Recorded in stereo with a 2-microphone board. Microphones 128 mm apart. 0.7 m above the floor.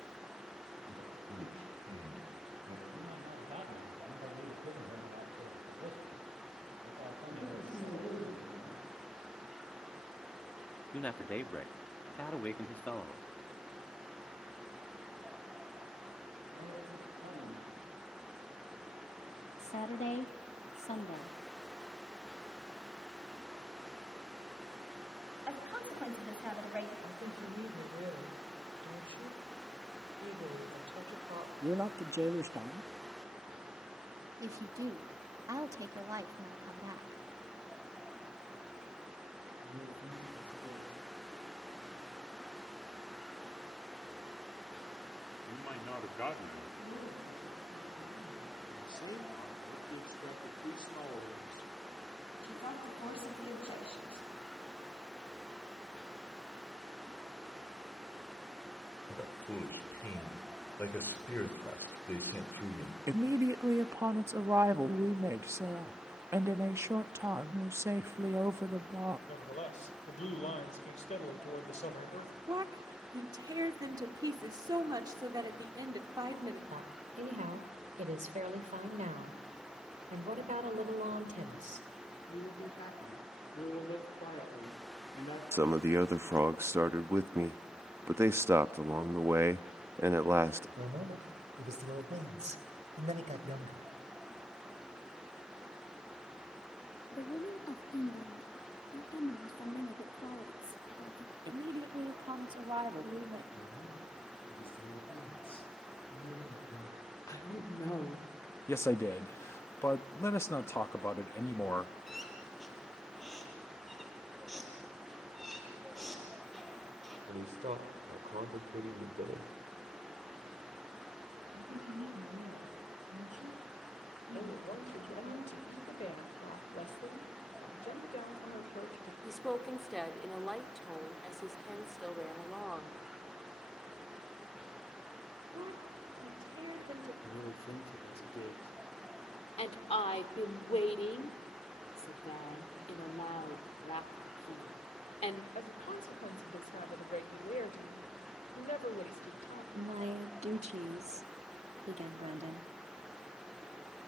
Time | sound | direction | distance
0.9 | a man speaking | 40° right (ahead or behind) | 8 m
2.9 | a man speaking | 65° right (ahead or behind) | 3.5 m
7.3 | a man speaking | 35° left (ahead or behind) | 8.5 m
10.9 | a man speaking | 10° left (ahead or behind) | 0.8 m
16.5 | a man speaking | 65° right (ahead or behind) | 6.5 m
19.6 | a woman speaking | 60° left (ahead or behind) | 0.9 m
25.5 | a woman speaking | 10° right (ahead or behind) | 4.5 m
27.0 | a woman speaking | 45° right (ahead or behind) | 3.5 m
31.6 | a man speaking | 20° right (ahead or behind) | 0.7 m
34.4 | a woman speaking | 25° right (ahead or behind) | 1.0 m
39.6 | a man speaking | 15° right (ahead or behind) | 7 m
45.5 | a man speaking | 10° left (ahead or behind) | 1.8 m
46.8 | a woman speaking | 70° left (ahead or behind) | 5 m
48.7 | a man speaking | 35° left (ahead or behind) | 1.8 m
52.4 | a woman speaking | 45° left (ahead or behind) | 7 m
59.1 | a man speaking | 15° left (ahead or behind) | 3 m
63.1 | a woman speaking | 20° right (ahead or behind) | 0.6 m
69.3 | a man speaking | 65° left (ahead or behind) | 3 m
72.5 | a woman speaking | 30° right (ahead or behind) | 2 m
76.7 | a woman speaking | 75° right (ahead or behind) | 2.5 m
82.3 | a man speaking | 45° left (ahead or behind) | 2.0 m
85.5 | a man speaking | 20° right (ahead or behind) | 0.5 m
90.8 | a man speaking | 65° right (ahead or behind) | 2.5 m
97.1 | a woman speaking | 30° left (ahead or behind) | 1.2 m
101.5 | a woman speaking | 35° right (ahead or behind) | 1.2 m
103.5 | a man speaking | 45° left (ahead or behind) | 7 m
107.3 | a woman speaking | 25° left (ahead or behind) | 1.9 m
108.7 | a man speaking | 20° left (ahead or behind) | 0.6 m
112.1 | a squeak | centre (ahead or behind) | 6.5 m
117.3 | a man speaking | 65° right (ahead or behind) | 2.5 m
121.5 | a woman speaking | 75° right (ahead or behind) | 8 m
124.3 | a woman speaking | 60° left (ahead or behind) | 2.5 m
129.2 | a woman speaking | centre (ahead or behind) | 1.4 m
135.5 | a woman speaking | 35° right (ahead or behind) | 2 m
137.2 | a man speaking | 45° left (ahead or behind) | 2 m
139.6 | a woman speaking | 50° left (ahead or behind) | 1.7 m
145.6 | a woman speaking | 80° left | 2 m
149.7 | a woman speaking | 60° right (ahead or behind) | 1.1 m